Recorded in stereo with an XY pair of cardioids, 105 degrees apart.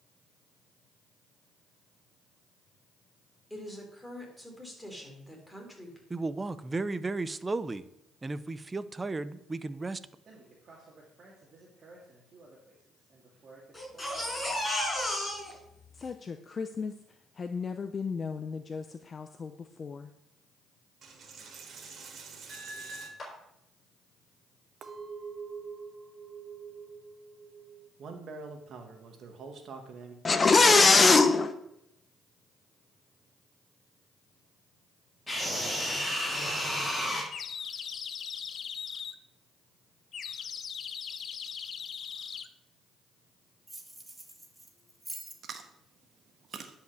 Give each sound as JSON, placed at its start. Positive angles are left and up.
{"t": 3.5, "sound": "a woman speaking", "azimuth_deg": 0, "distance_m": 3.5}
{"t": 6.1, "sound": "a man speaking", "azimuth_deg": -25, "distance_m": 0.6}
{"t": 10.2, "sound": "a man speaking", "azimuth_deg": -45, "distance_m": 2.5}
{"t": 13.7, "sound": "a baby crying", "azimuth_deg": 25, "distance_m": 7.0}
{"t": 15.9, "sound": "a woman speaking", "azimuth_deg": 35, "distance_m": 0.7}
{"t": 21.0, "sound": "a dropped coin", "azimuth_deg": -60, "distance_m": 2.0}
{"t": 23.2, "sound": "a clap", "azimuth_deg": 30, "distance_m": 4.5}
{"t": 24.8, "sound": "a clink", "azimuth_deg": -55, "distance_m": 1.1}
{"t": 28.0, "sound": "a man speaking", "azimuth_deg": -60, "distance_m": 2.0}
{"t": 30.2, "sound": "a scream", "azimuth_deg": 30, "distance_m": 1.2}
{"t": 35.3, "sound": "a scream", "azimuth_deg": 5, "distance_m": 6.0}
{"t": 37.3, "sound": "a bird", "azimuth_deg": 50, "distance_m": 0.7}
{"t": 43.7, "sound": "keys jangling", "azimuth_deg": -15, "distance_m": 1.8}
{"t": 45.4, "sound": "chewing", "azimuth_deg": -55, "distance_m": 1.1}